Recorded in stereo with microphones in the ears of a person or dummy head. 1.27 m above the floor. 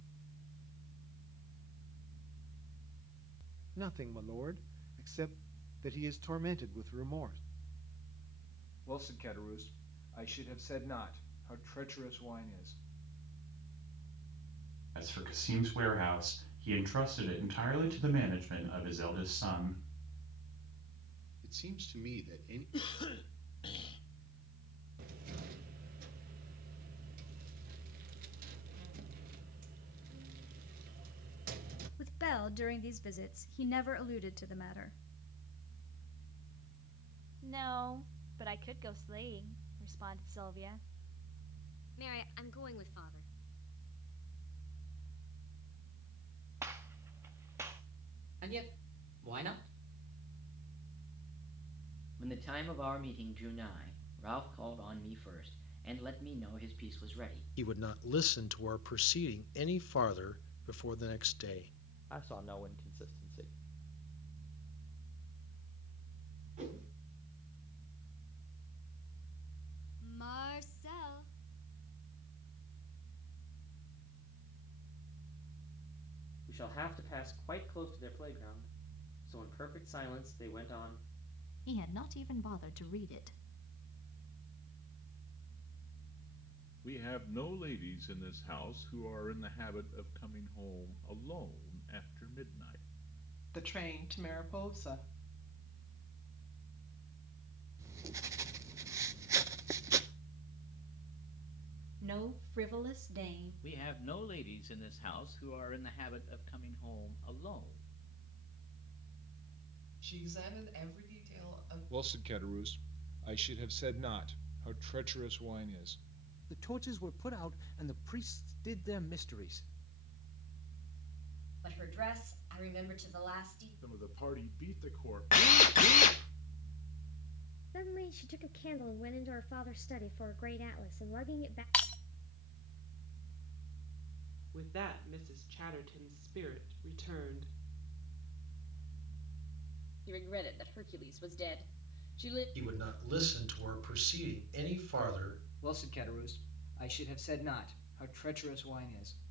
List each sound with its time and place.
3.8 s a man speaking: 20° right (ahead or behind), 0.7 m
8.9 s a man speaking: 10° left (ahead or behind), 2.5 m
14.9 s a man speaking: 80° right, 7 m
21.4 s a man speaking: 55° right (ahead or behind), 2.5 m
22.7 s a cough: 30° left (ahead or behind), 2.0 m
25.0 s a cupboard door: 50° right (ahead or behind), 1.3 m
32.0 s a woman speaking: 55° left (ahead or behind), 0.8 m
37.4 s a woman speaking: 25° right (ahead or behind), 0.7 m
42.0 s a woman speaking: 80° left, 1.0 m
46.6 s a gunshot: 15° right (ahead or behind), 1.8 m
48.4 s a man speaking: 45° right (ahead or behind), 4.5 m
52.2 s a man speaking: 5° right (ahead or behind), 2.5 m
57.6 s a man speaking: 75° left (ahead or behind), 0.9 m
62.1 s a man speaking: 10° left (ahead or behind), 1.0 m
66.6 s a whoosh: 40° right (ahead or behind), 5 m
70.0 s a woman speaking: 80° left, 1.1 m
76.5 s a man speaking: 15° left (ahead or behind), 2.5 m
81.7 s a woman speaking: 65° left (ahead or behind), 1.0 m
86.8 s a man speaking: 20° left (ahead or behind), 1.4 m
93.5 s a woman speaking: 5° left (ahead or behind), 3 m
97.8 s writing: 20° right (ahead or behind), 0.9 m
102.0 s a woman speaking: 70° right (ahead or behind), 2 m
103.6 s a man speaking: 35° left (ahead or behind), 1.3 m
110.0 s a woman speaking: 75° right (ahead or behind), 8.5 m
111.9 s a man speaking: 30° right (ahead or behind), 1.3 m
116.5 s a man speaking: 15° left (ahead or behind), 0.5 m
121.6 s a woman speaking: 85° right, 7.5 m
123.8 s a man speaking: 85° left, 1.7 m
125.3 s a drill: 35° left (ahead or behind), 1.5 m
127.7 s a woman speaking: 40° left (ahead or behind), 0.6 m
131.7 s breaking glass: 5° left (ahead or behind), 0.8 m
134.5 s a woman speaking: 70° right (ahead or behind), 3 m
140.1 s a woman speaking: 25° left (ahead or behind), 1.6 m
142.6 s a man speaking: 75° right (ahead or behind), 7.5 m
145.6 s a man speaking: 45° left (ahead or behind), 3 m